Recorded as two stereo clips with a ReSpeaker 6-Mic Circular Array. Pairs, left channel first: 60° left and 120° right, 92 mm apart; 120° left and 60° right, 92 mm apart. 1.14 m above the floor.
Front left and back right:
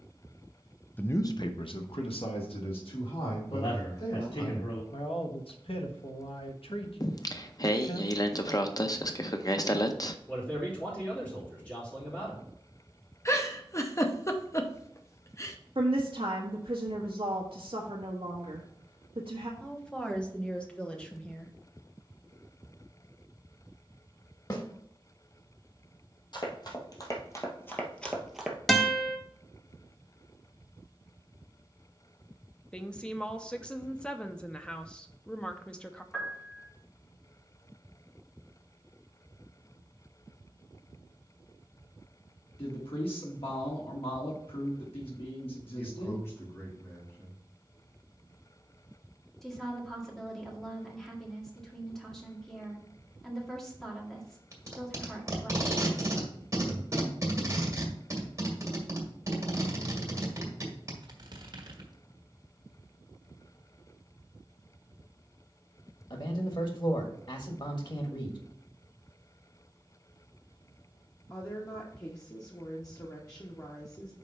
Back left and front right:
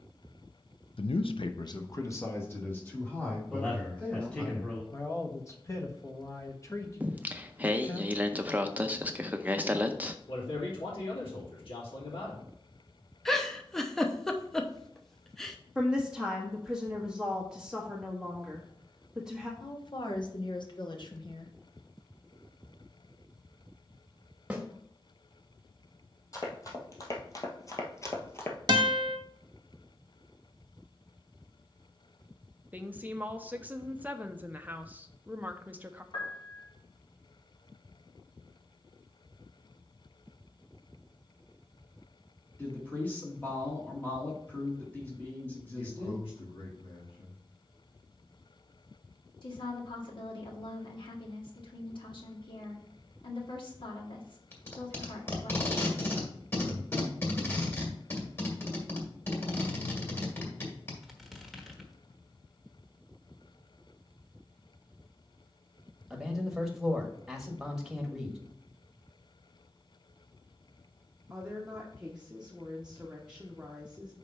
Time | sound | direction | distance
1.0 | a man speaking | 130° left | 0.6 m
3.5 | a man speaking | 40° left | 1.7 m
4.9 | a man speaking | 65° left | 1.3 m
7.0 | singing | 10° left | 0.6 m
10.3 | a man speaking | 135° left | 2.5 m
13.2 | a giggle | 35° left | 0.7 m
15.8 | a woman speaking | 145° right | 1.2 m
19.6 | a woman speaking | 140° left | 1.2 m
24.5 | a snare drum | 15° left | 1.2 m
26.3 | running footsteps | 75° left | 2.0 m
28.7 | a guitar | 25° right | 0.9 m
32.7 | a woman speaking | 10° right | 0.6 m
36.1 | a piano | 130° left | 1.8 m
42.6 | a woman speaking | 50° left | 1.7 m
45.8 | a man speaking | 120° left | 1.9 m
49.4 | a woman speaking | 145° left | 2.0 m
54.5 | tape being pulled | 175° right | 1.9 m
61.0 | a squeak | 150° right | 1.3 m
66.1 | a man speaking | 25° left | 1.6 m
71.3 | a woman speaking | 15° left | 0.9 m